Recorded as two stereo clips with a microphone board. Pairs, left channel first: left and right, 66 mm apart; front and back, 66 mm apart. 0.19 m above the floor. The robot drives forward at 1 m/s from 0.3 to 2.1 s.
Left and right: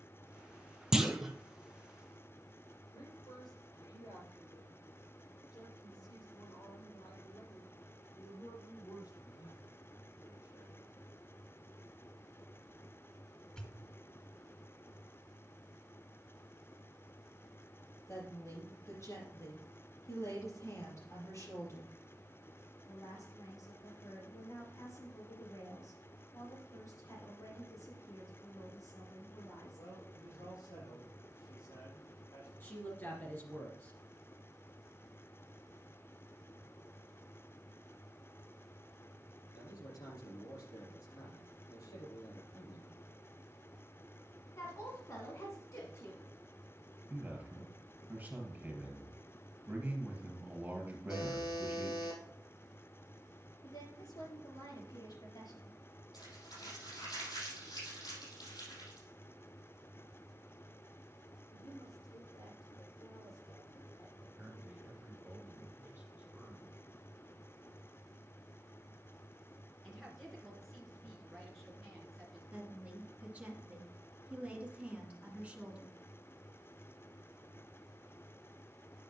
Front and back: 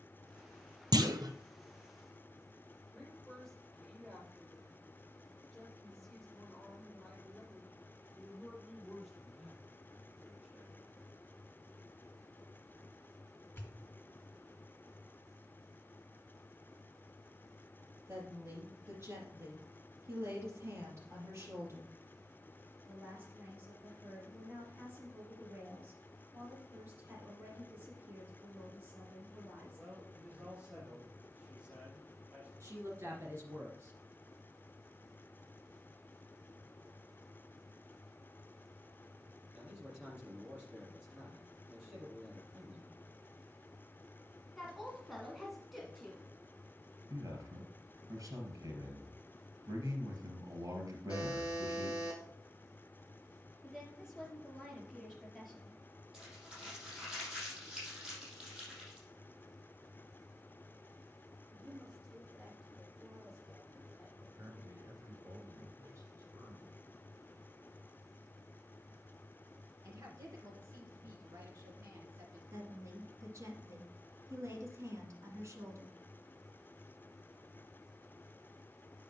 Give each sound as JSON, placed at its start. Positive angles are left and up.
{"t": 0.9, "sound": "a clunk", "azimuth_deg": -170, "distance_m": 1.0}
{"t": 2.9, "sound": "a woman speaking", "azimuth_deg": 90, "distance_m": 6.5}
{"t": 8.1, "sound": "a man speaking", "azimuth_deg": 90, "distance_m": 4.5}
{"t": 13.6, "sound": "a pop", "azimuth_deg": 25, "distance_m": 1.9}
{"t": 18.1, "sound": "a woman speaking", "azimuth_deg": 135, "distance_m": 4.5}
{"t": 22.9, "sound": "a woman speaking", "azimuth_deg": 120, "distance_m": 4.0}
{"t": 29.8, "sound": "a man speaking", "azimuth_deg": 105, "distance_m": 5.0}
{"t": 32.6, "sound": "a woman speaking", "azimuth_deg": 140, "distance_m": 3.0}
{"t": 39.5, "sound": "a man speaking", "azimuth_deg": 100, "distance_m": 6.5}
{"t": 44.6, "sound": "a woman speaking", "azimuth_deg": 90, "distance_m": 1.5}
{"t": 47.1, "sound": "a man speaking", "azimuth_deg": -150, "distance_m": 3.5}
{"t": 51.1, "sound": "a buzzer", "azimuth_deg": 105, "distance_m": 3.5}
{"t": 53.6, "sound": "a woman speaking", "azimuth_deg": 95, "distance_m": 4.5}
{"t": 56.1, "sound": "crumpling", "azimuth_deg": 95, "distance_m": 5.5}
{"t": 61.5, "sound": "a woman speaking", "azimuth_deg": 95, "distance_m": 6.5}
{"t": 64.2, "sound": "a man speaking", "azimuth_deg": -145, "distance_m": 2.5}
{"t": 69.8, "sound": "a woman speaking", "azimuth_deg": 180, "distance_m": 3.0}
{"t": 72.5, "sound": "a woman speaking", "azimuth_deg": -155, "distance_m": 2.5}